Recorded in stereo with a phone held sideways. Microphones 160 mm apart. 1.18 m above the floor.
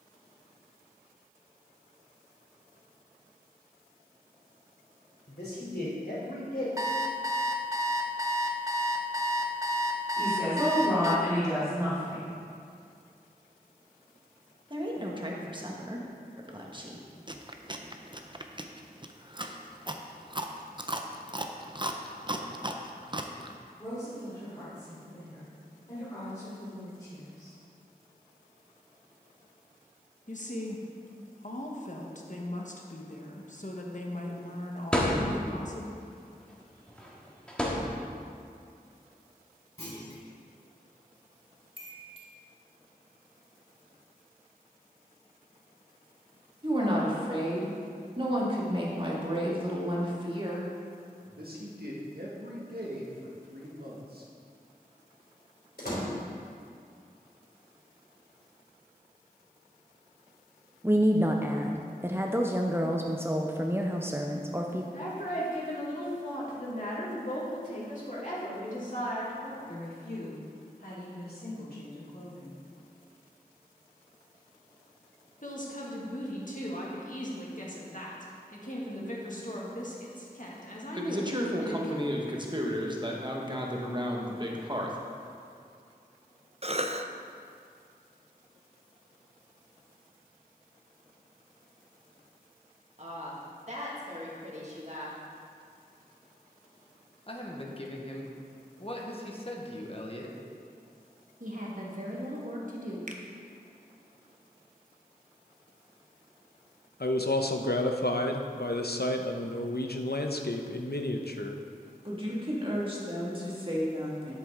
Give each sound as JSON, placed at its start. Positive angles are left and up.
{"t": 5.3, "sound": "a man speaking", "side_deg": 90, "distance_m": 3.0}
{"t": 6.8, "sound": "an alarm clock", "side_deg": -20, "distance_m": 0.6}
{"t": 10.2, "sound": "a woman speaking", "side_deg": -20, "distance_m": 2.5}
{"t": 14.7, "sound": "a woman speaking", "side_deg": -30, "distance_m": 1.3}
{"t": 17.3, "sound": "chewing", "side_deg": -30, "distance_m": 0.5}
{"t": 23.8, "sound": "a woman speaking", "side_deg": 25, "distance_m": 4.0}
{"t": 30.3, "sound": "a woman speaking", "side_deg": 50, "distance_m": 1.1}
{"t": 34.9, "sound": "a thud", "side_deg": 5, "distance_m": 1.2}
{"t": 39.8, "sound": "a clunk", "side_deg": 25, "distance_m": 3.5}
{"t": 41.8, "sound": "a chime", "side_deg": -40, "distance_m": 1.4}
{"t": 46.6, "sound": "a woman speaking", "side_deg": -35, "distance_m": 1.9}
{"t": 51.2, "sound": "a man speaking", "side_deg": -75, "distance_m": 1.8}
{"t": 55.8, "sound": "a door slam", "side_deg": 80, "distance_m": 3.0}
{"t": 60.8, "sound": "a woman speaking", "side_deg": -15, "distance_m": 0.6}
{"t": 64.9, "sound": "a woman speaking", "side_deg": 55, "distance_m": 3.0}
{"t": 69.7, "sound": "a woman speaking", "side_deg": 70, "distance_m": 2.5}
{"t": 75.4, "sound": "a woman speaking", "side_deg": 55, "distance_m": 1.9}
{"t": 81.0, "sound": "a man speaking", "side_deg": -30, "distance_m": 1.2}
{"t": 86.6, "sound": "a cough", "side_deg": -40, "distance_m": 0.6}
{"t": 93.0, "sound": "a woman speaking", "side_deg": -45, "distance_m": 1.9}
{"t": 97.3, "sound": "a man speaking", "side_deg": 35, "distance_m": 1.2}
{"t": 101.4, "sound": "a woman speaking", "side_deg": -55, "distance_m": 1.6}
{"t": 103.1, "sound": "a finger snap", "side_deg": -50, "distance_m": 0.7}
{"t": 107.0, "sound": "a man speaking", "side_deg": 85, "distance_m": 0.7}
{"t": 112.0, "sound": "a woman speaking", "side_deg": -35, "distance_m": 2.0}